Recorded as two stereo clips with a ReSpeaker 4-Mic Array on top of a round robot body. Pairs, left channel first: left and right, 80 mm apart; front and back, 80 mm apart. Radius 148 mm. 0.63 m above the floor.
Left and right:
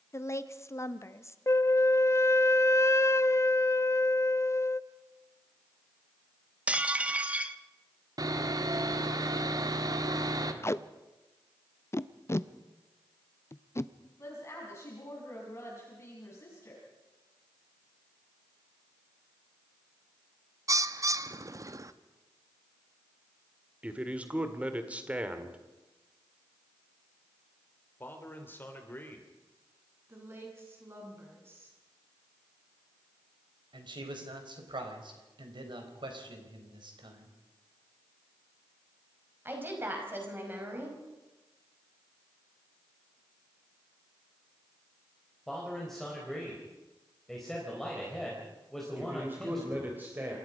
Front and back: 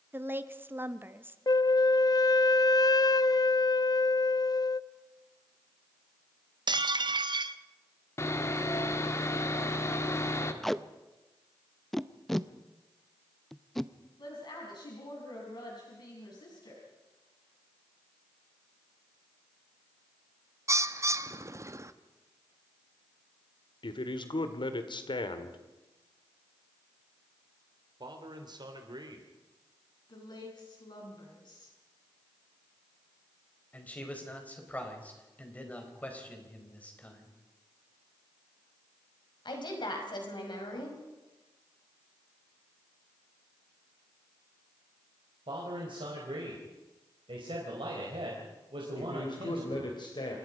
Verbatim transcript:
The lake slumbers. Let us add that she bore her a grudge for being her sister. If it is good, let it stand. Father and son agreed. The lake slumbers. And she was not surprised, and did not question him this time. I did that, says my memory. Father and son agreed. They said the light ahead was the one on Kinswood. Let it stand.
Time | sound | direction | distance
0.1 | a woman speaking | 125° left | 1.5 m
1.5 | a flute | 35° left | 0.6 m
6.7 | dishes clattering | 165° right | 1.0 m
8.2 | sawing | 55° right | 1.8 m
10.6 | tape being pulled | 85° left | 0.9 m
14.2 | a woman speaking | 35° left | 5 m
20.7 | a bird | 130° right | 1.0 m
23.8 | a man speaking | 15° right | 2 m
28.0 | a man speaking | 155° left | 3.5 m
30.1 | a woman speaking | 30° right | 9 m
33.7 | a man speaking | 70° right | 4.5 m
39.5 | a woman speaking | 25° right | 5 m
45.5 | a man speaking | 175° left | 4 m
49.0 | a man speaking | 25° right | 3.5 m